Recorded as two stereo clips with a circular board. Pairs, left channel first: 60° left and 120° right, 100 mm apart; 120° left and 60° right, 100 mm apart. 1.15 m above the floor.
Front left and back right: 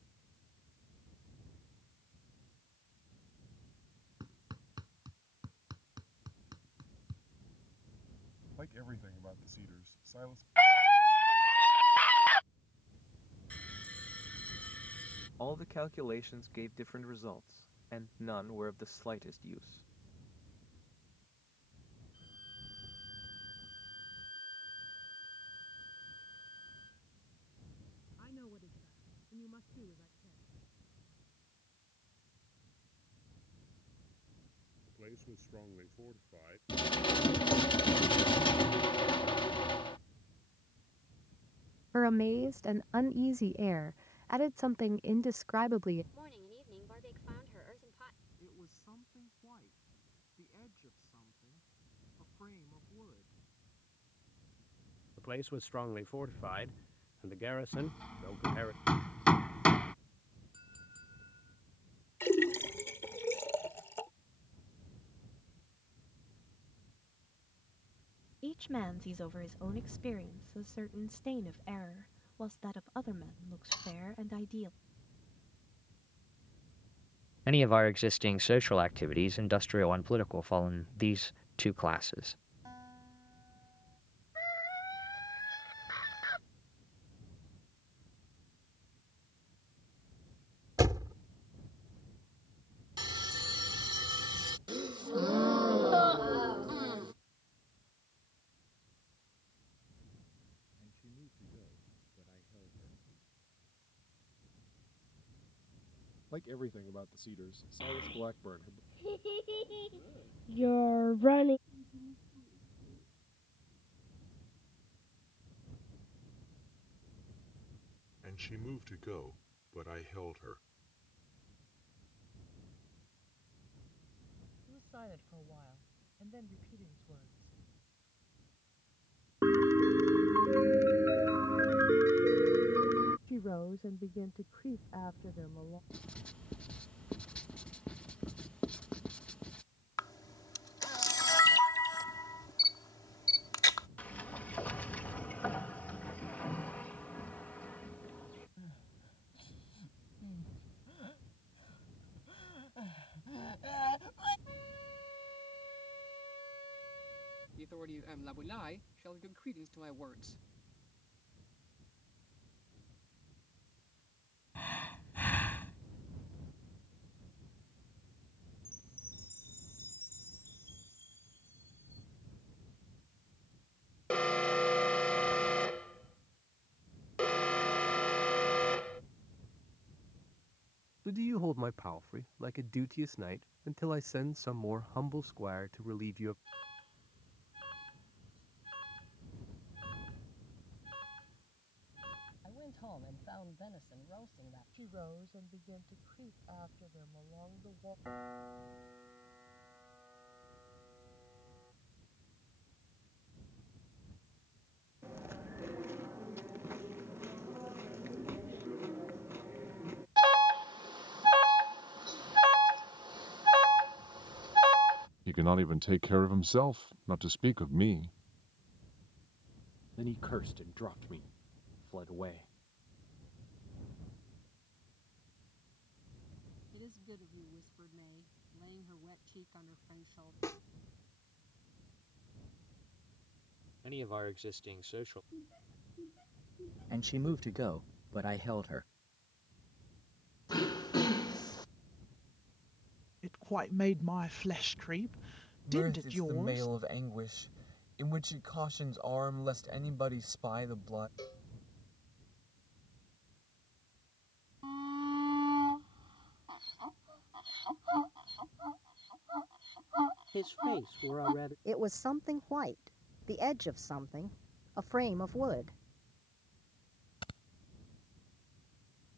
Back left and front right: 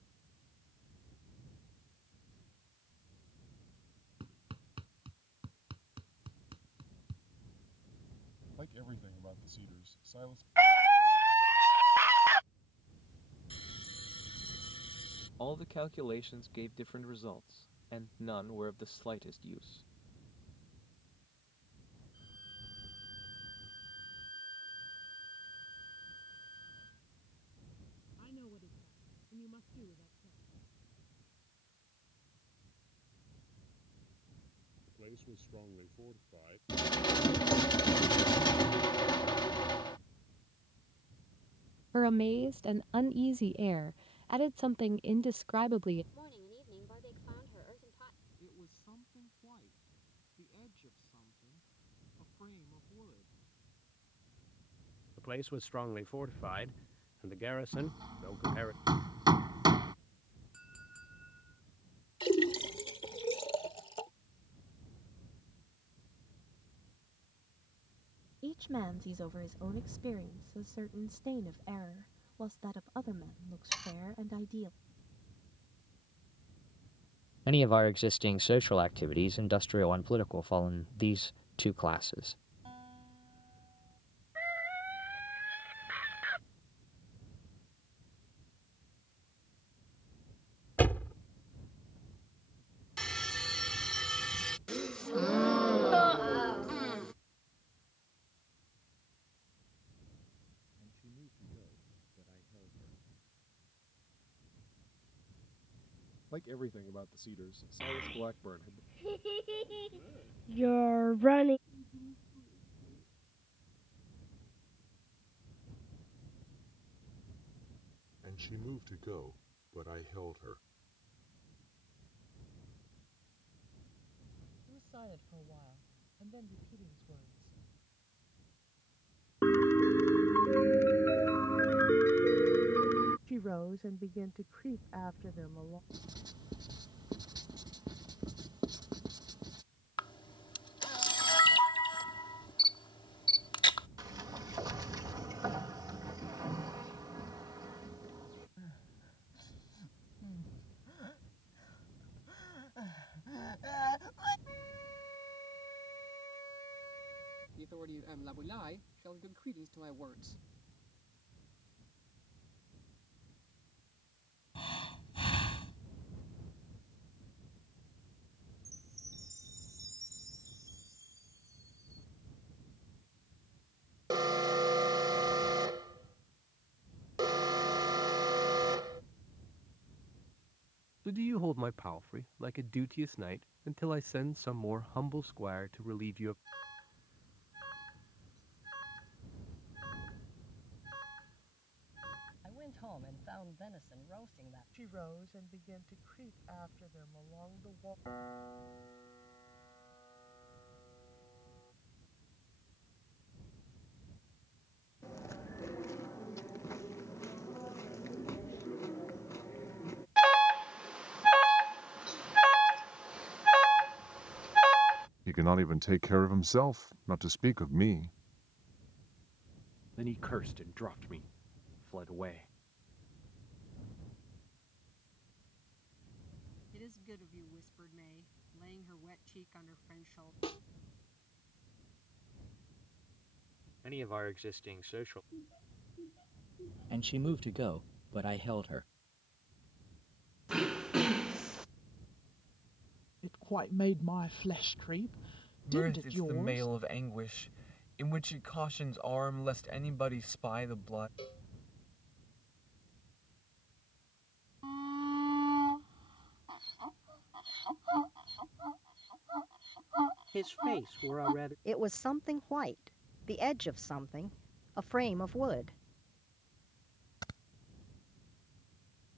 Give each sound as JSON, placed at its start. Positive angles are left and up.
{"t": 4.2, "sound": "hammering", "azimuth_deg": -75}
{"t": 8.6, "sound": "a man speaking", "azimuth_deg": -55}
{"t": 10.6, "sound": "a scream", "azimuth_deg": -5}
{"t": 13.5, "sound": "a bell", "azimuth_deg": 135}
{"t": 15.4, "sound": "a man speaking", "azimuth_deg": 120}
{"t": 22.1, "sound": "a violin", "azimuth_deg": 90}
{"t": 28.2, "sound": "a woman speaking", "azimuth_deg": 120}
{"t": 34.9, "sound": "a man speaking", "azimuth_deg": -60}
{"t": 36.7, "sound": "dishes clattering", "azimuth_deg": 85}
{"t": 41.9, "sound": "a woman speaking", "azimuth_deg": -60}
{"t": 46.1, "sound": "a woman speaking", "azimuth_deg": 150}
{"t": 48.4, "sound": "a woman speaking", "azimuth_deg": 120}
{"t": 55.2, "sound": "a man speaking", "azimuth_deg": 80}
{"t": 57.7, "sound": "hammering", "azimuth_deg": -20}
{"t": 60.5, "sound": "a clink", "azimuth_deg": -145}
{"t": 62.2, "sound": "a splash", "azimuth_deg": 120}
{"t": 68.4, "sound": "a woman speaking", "azimuth_deg": -20}
{"t": 73.7, "sound": "sawing", "azimuth_deg": 30}
{"t": 77.5, "sound": "a man speaking", "azimuth_deg": 135}
{"t": 82.7, "sound": "a guitar", "azimuth_deg": -65}
{"t": 84.3, "sound": "a scream", "azimuth_deg": 10}
{"t": 90.8, "sound": "a door slam", "azimuth_deg": -170}
{"t": 93.0, "sound": "a bell", "azimuth_deg": -155}
{"t": 94.7, "sound": "a gasp", "azimuth_deg": -155}
{"t": 100.8, "sound": "a man speaking", "azimuth_deg": 0}
{"t": 106.3, "sound": "a man speaking", "azimuth_deg": 90}
{"t": 107.8, "sound": "a child speaking", "azimuth_deg": 35}
{"t": 111.7, "sound": "a woman speaking", "azimuth_deg": -165}
{"t": 118.2, "sound": "a man speaking", "azimuth_deg": -30}
{"t": 124.7, "sound": "a woman speaking", "azimuth_deg": -50}
{"t": 129.4, "sound": "a piano", "azimuth_deg": 180}
{"t": 133.3, "sound": "a woman speaking", "azimuth_deg": 25}
{"t": 135.9, "sound": "writing", "azimuth_deg": -20}
{"t": 140.0, "sound": "a camera shutter", "azimuth_deg": 100}
{"t": 144.0, "sound": "a sliding door", "azimuth_deg": -15}
{"t": 148.6, "sound": "crying", "azimuth_deg": 75}
{"t": 154.5, "sound": "a flute", "azimuth_deg": 70}
{"t": 157.6, "sound": "a man speaking", "azimuth_deg": -25}
{"t": 164.6, "sound": "breathing", "azimuth_deg": 130}
{"t": 168.7, "sound": "a chime", "azimuth_deg": -5}
{"t": 174.1, "sound": "an alarm", "azimuth_deg": -20}
{"t": 181.1, "sound": "a man speaking", "azimuth_deg": -105}
{"t": 186.4, "sound": "an alarm", "azimuth_deg": -105}
{"t": 192.4, "sound": "a man speaking", "azimuth_deg": 20}
{"t": 194.7, "sound": "a woman speaking", "azimuth_deg": -145}
{"t": 198.1, "sound": "a piano", "azimuth_deg": 160}
{"t": 205.0, "sound": "chewing", "azimuth_deg": 175}
{"t": 210.2, "sound": "an alarm", "azimuth_deg": -135}
{"t": 215.3, "sound": "a man speaking", "azimuth_deg": -105}
{"t": 220.0, "sound": "a man speaking", "azimuth_deg": 45}
{"t": 226.7, "sound": "a woman speaking", "azimuth_deg": -155}
{"t": 230.4, "sound": "a snare drum", "azimuth_deg": 115}
{"t": 233.8, "sound": "a man speaking", "azimuth_deg": -130}
{"t": 235.3, "sound": "laughter", "azimuth_deg": 135}
{"t": 236.9, "sound": "a man speaking", "azimuth_deg": -75}
{"t": 240.5, "sound": "throat clearing", "azimuth_deg": 20}
{"t": 243.2, "sound": "a woman speaking", "azimuth_deg": 150}
{"t": 245.7, "sound": "a man speaking", "azimuth_deg": -165}
{"t": 251.2, "sound": "a cowbell", "azimuth_deg": 100}
{"t": 254.6, "sound": "a shout", "azimuth_deg": -90}
{"t": 260.3, "sound": "a man speaking", "azimuth_deg": 30}
{"t": 261.6, "sound": "a woman speaking", "azimuth_deg": -160}
{"t": 267.2, "sound": "snoring", "azimuth_deg": 75}